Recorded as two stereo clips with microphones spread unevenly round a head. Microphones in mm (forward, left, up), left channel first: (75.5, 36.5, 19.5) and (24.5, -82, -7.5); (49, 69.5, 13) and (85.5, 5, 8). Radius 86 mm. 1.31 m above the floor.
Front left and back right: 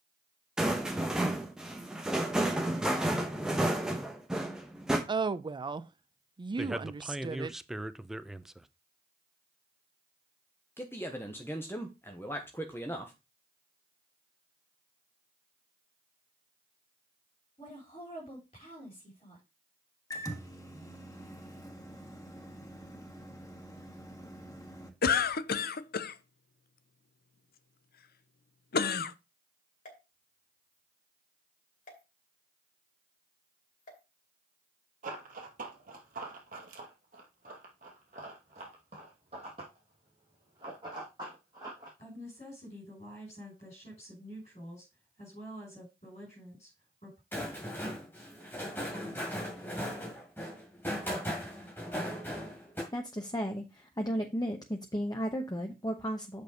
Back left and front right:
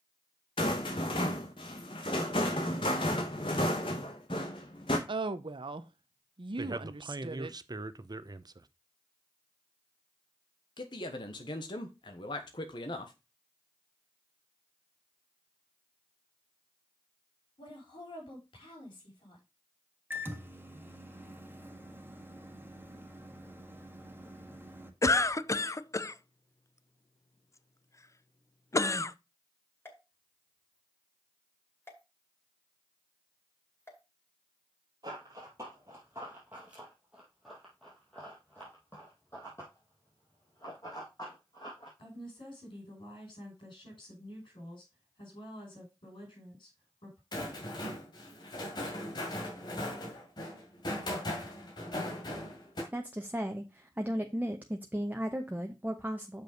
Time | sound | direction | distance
0.6 | a rattle | 160° left | 0.9 m
5.1 | a woman speaking | 55° right | 0.7 m
6.6 | a man speaking | 25° right | 0.7 m
10.8 | a man speaking | 150° left | 1.1 m
17.6 | a woman speaking | 130° left | 4.5 m
20.1 | a microwave | 5° left | 1.6 m
25.0 | a cough | 70° left | 0.7 m
29.9 | a pop | 65° left | 2.5 m
35.0 | running footsteps | 105° right | 1.9 m
42.0 | a woman speaking | 120° left | 5 m
47.3 | a rattle | 135° left | 2.0 m
52.9 | a woman speaking | 10° left | 1.0 m